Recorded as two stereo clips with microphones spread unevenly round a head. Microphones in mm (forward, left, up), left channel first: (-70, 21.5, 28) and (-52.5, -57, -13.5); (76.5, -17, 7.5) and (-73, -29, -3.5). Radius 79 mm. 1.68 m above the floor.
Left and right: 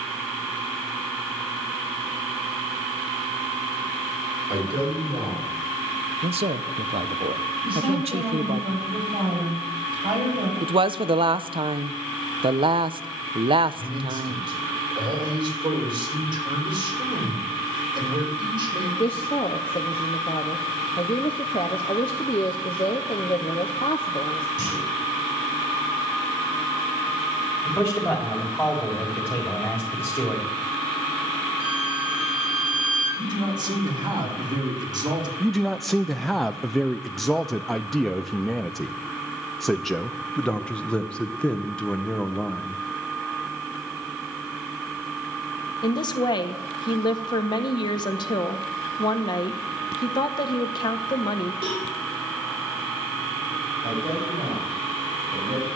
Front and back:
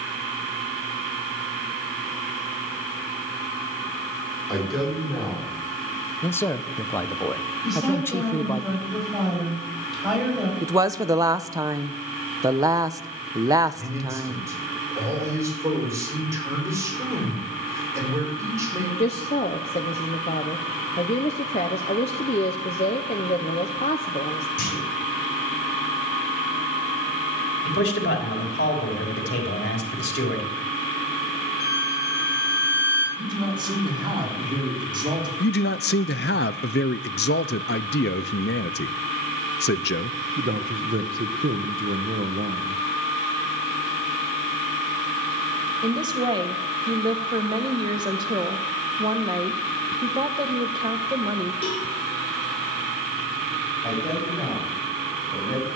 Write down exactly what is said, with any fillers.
I tell you now. Yes, sir, replied the boy. He I come chiefly about the fire, tired of it. It was for the last time. The last, last In time. All his foes seemed turned to stone, and where each man... This fellow, said his younger father, my dear Mister Travis, I wish to be as prosaic and literal as possible. He pushed a button on the call board over the table and asked for the steward. You do not seem to have a very exalted... You do not seem to have a very exalted idea of humanity, said Joe. The doctor's lips had thinned into a narrow line. In this way, he lived for many years until, one night, he thought that he would count the money. I tell you now,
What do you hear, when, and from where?
4.5 s a man speaking: 85° right, 6.5 m
6.2 s a man speaking: 70° right, 1.0 m
7.6 s a woman speaking: 85° right, 8.5 m
10.6 s a woman speaking: 110° right, 0.8 m
13.8 s a man speaking: 105° right, 6.5 m
19.0 s a woman speaking: 60° left, 0.9 m
24.6 s a clunk: 25° right, 6.5 m
27.6 s a man speaking: 30° left, 3.5 m
31.6 s a violin: 10° right, 5 m
33.2 s a man speaking: 115° right, 4 m
35.4 s a man speaking: 25° left, 0.6 m
40.4 s a man speaking: 155° left, 0.9 m
45.8 s a woman speaking: 120° left, 1.5 m
51.6 s a cowbell: 50° right, 6.5 m
53.8 s a man speaking: 70° right, 10 m